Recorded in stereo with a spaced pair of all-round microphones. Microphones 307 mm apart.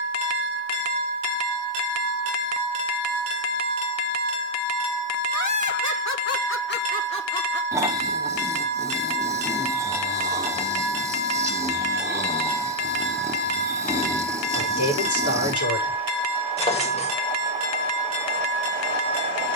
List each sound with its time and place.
5.3 s laughter: 85° left, 1.2 m; by 7.6 s 5° left (ahead or behind), 1.2 m
7.7 s snoring: 10° right (ahead or behind), 1.4 m
14.6 s a man speaking: 80° left, 8 m
16.6 s a drawer: 20° left (ahead or behind), 2 m